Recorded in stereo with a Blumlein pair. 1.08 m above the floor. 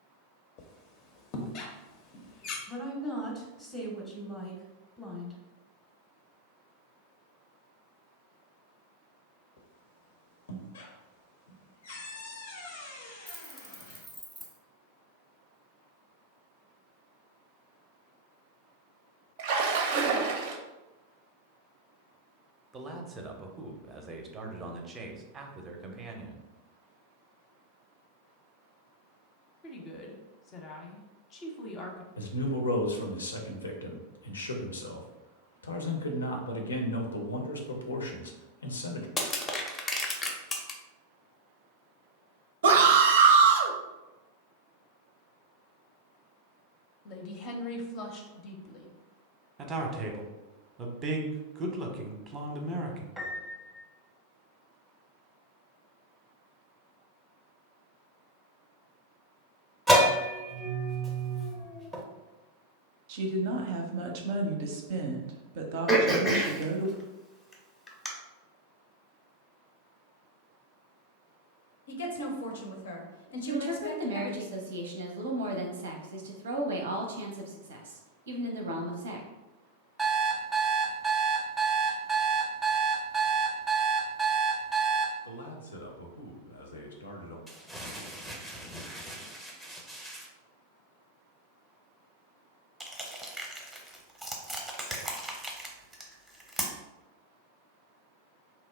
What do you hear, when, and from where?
0.6 s a squeak: 40° left, 0.5 m
2.7 s a woman speaking: 5° left, 0.7 m
9.6 s a squeak: 65° left, 0.5 m
13.3 s keys jangling: straight ahead, 0.7 m
19.4 s a splash: 55° right, 0.5 m
22.7 s a man speaking: 20° right, 0.6 m
29.6 s a woman speaking: 30° left, 0.6 m
32.2 s a man speaking: 70° left, 0.5 m
39.2 s crushing: 20° left, 0.5 m
42.6 s a scream: 60° right, 0.5 m
47.0 s a woman speaking: 40° left, 0.6 m
49.6 s a man speaking: 25° right, 0.6 m
53.2 s a piano: straight ahead, 0.8 m
59.9 s a bell: 5° left, 0.6 m
63.1 s a woman speaking: 50° right, 0.6 m
65.9 s throat clearing: 10° left, 0.7 m
71.9 s a woman speaking: 60° left, 0.5 m
73.5 s a woman speaking: 65° right, 0.6 m
80.0 s an alarm clock: 5° right, 0.8 m
85.2 s a man speaking: 70° left, 0.6 m
87.5 s crumpling: straight ahead, 0.6 m
92.8 s crushing: 5° right, 0.7 m